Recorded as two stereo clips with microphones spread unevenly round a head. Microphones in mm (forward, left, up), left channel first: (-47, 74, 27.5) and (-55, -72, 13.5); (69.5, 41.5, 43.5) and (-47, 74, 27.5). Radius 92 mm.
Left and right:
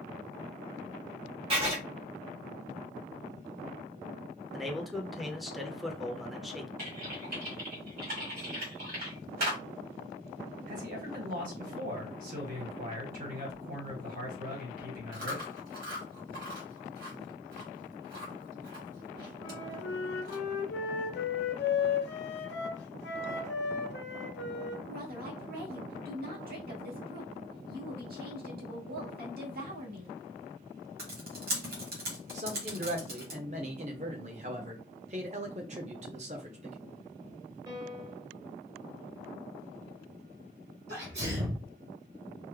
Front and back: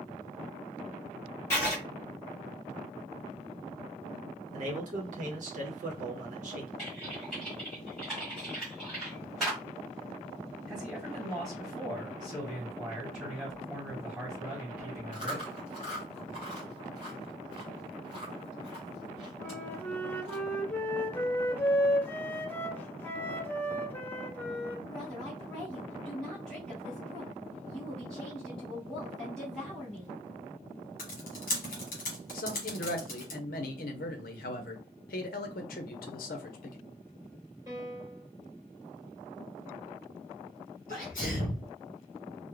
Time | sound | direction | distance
1.5 | writing | 60° right | 1.4 m
4.5 | a man speaking | straight behind | 0.7 m
6.8 | typing on a keyboard | 110° right | 2 m
10.7 | a man speaking | 110° right | 2 m
15.1 | chewing | 70° right | 2.0 m
19.4 | a flute | 60° left | 0.9 m
24.9 | a woman speaking | 105° right | 1.4 m
31.0 | typing on a keyboard | 50° right | 1.0 m
32.3 | a man speaking | 35° right | 0.6 m
37.7 | a piano | 140° right | 0.9 m
40.9 | a sneeze | 60° right | 1.1 m